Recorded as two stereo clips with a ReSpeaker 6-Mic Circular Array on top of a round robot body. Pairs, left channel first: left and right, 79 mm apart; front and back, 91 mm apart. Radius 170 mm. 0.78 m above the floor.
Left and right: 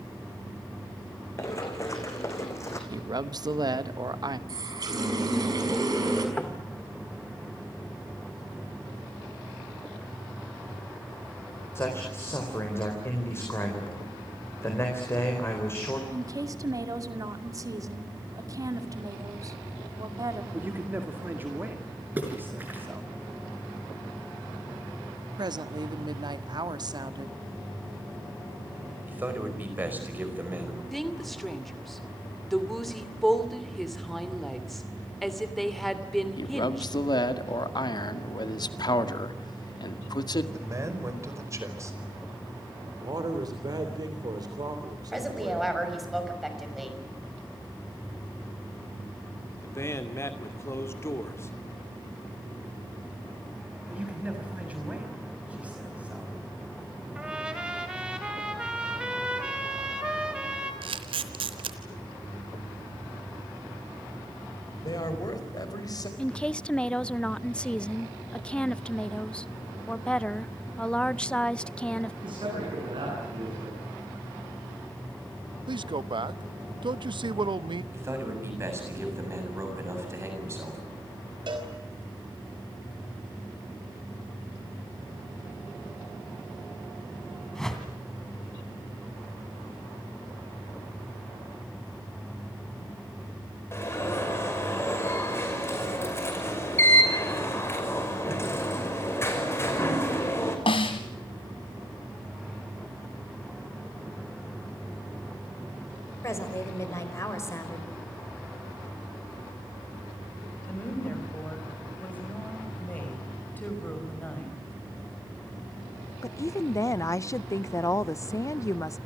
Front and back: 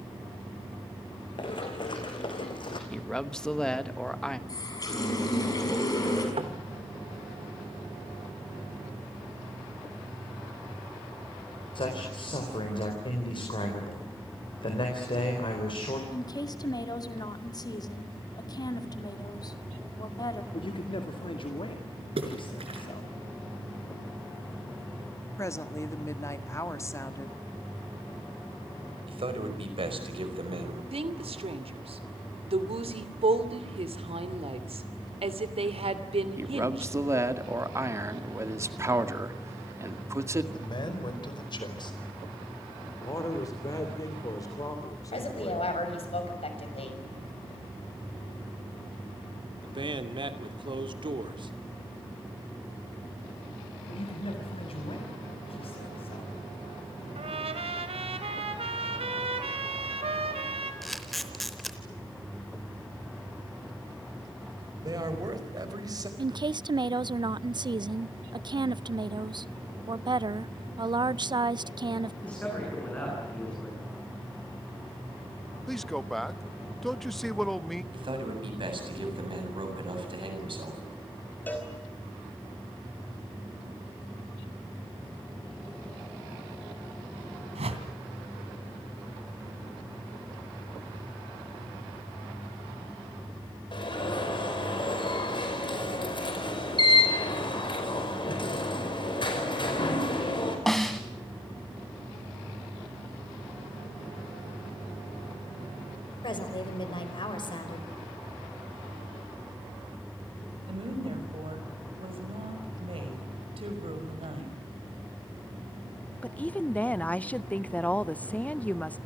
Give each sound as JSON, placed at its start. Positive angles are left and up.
{"t": 1.4, "sound": "running footsteps", "azimuth_deg": 35, "distance_m": 5.0}
{"t": 2.9, "sound": "a man speaking", "azimuth_deg": -80, "distance_m": 1.7}
{"t": 4.5, "sound": "a running tap", "azimuth_deg": -50, "distance_m": 5.5}
{"t": 6.4, "sound": "knocking", "azimuth_deg": 165, "distance_m": 2.0}
{"t": 11.8, "sound": "a man speaking", "azimuth_deg": 30, "distance_m": 4.5}
{"t": 16.1, "sound": "a woman speaking", "azimuth_deg": -45, "distance_m": 2.5}
{"t": 20.5, "sound": "a man speaking", "azimuth_deg": -25, "distance_m": 2.5}
{"t": 22.2, "sound": "a splash", "azimuth_deg": -160, "distance_m": 5.5}
{"t": 25.4, "sound": "a woman speaking", "azimuth_deg": -60, "distance_m": 1.5}
{"t": 29.1, "sound": "a man speaking", "azimuth_deg": -160, "distance_m": 5.5}
{"t": 30.9, "sound": "a woman speaking", "azimuth_deg": 175, "distance_m": 2.5}
{"t": 36.4, "sound": "a man speaking", "azimuth_deg": 120, "distance_m": 2.0}
{"t": 40.5, "sound": "a man speaking", "azimuth_deg": -40, "distance_m": 5.0}
{"t": 43.0, "sound": "a man speaking", "azimuth_deg": -55, "distance_m": 3.0}
{"t": 45.1, "sound": "a woman speaking", "azimuth_deg": 0, "distance_m": 6.0}
{"t": 49.6, "sound": "a man speaking", "azimuth_deg": 145, "distance_m": 2.5}
{"t": 53.9, "sound": "a man speaking", "azimuth_deg": -15, "distance_m": 5.0}
{"t": 57.1, "sound": "a trumpet", "azimuth_deg": -170, "distance_m": 3.0}
{"t": 60.8, "sound": "a camera shutter", "azimuth_deg": -90, "distance_m": 0.8}
{"t": 64.8, "sound": "a man speaking", "azimuth_deg": 130, "distance_m": 4.5}
{"t": 66.2, "sound": "a woman speaking", "azimuth_deg": 165, "distance_m": 0.7}
{"t": 72.2, "sound": "a man speaking", "azimuth_deg": -75, "distance_m": 10.0}
{"t": 75.7, "sound": "a man speaking", "azimuth_deg": -90, "distance_m": 0.9}
{"t": 77.9, "sound": "a man speaking", "azimuth_deg": -150, "distance_m": 7.5}
{"t": 81.5, "sound": "a cowbell", "azimuth_deg": -70, "distance_m": 5.0}
{"t": 87.5, "sound": "a whoosh", "azimuth_deg": 175, "distance_m": 2.5}
{"t": 93.7, "sound": "an alarm", "azimuth_deg": 30, "distance_m": 5.5}
{"t": 100.7, "sound": "a snare drum", "azimuth_deg": 85, "distance_m": 0.9}
{"t": 106.2, "sound": "a woman speaking", "azimuth_deg": 35, "distance_m": 5.5}
{"t": 110.6, "sound": "a woman speaking", "azimuth_deg": 160, "distance_m": 6.0}
{"t": 116.2, "sound": "a woman speaking", "azimuth_deg": 65, "distance_m": 0.6}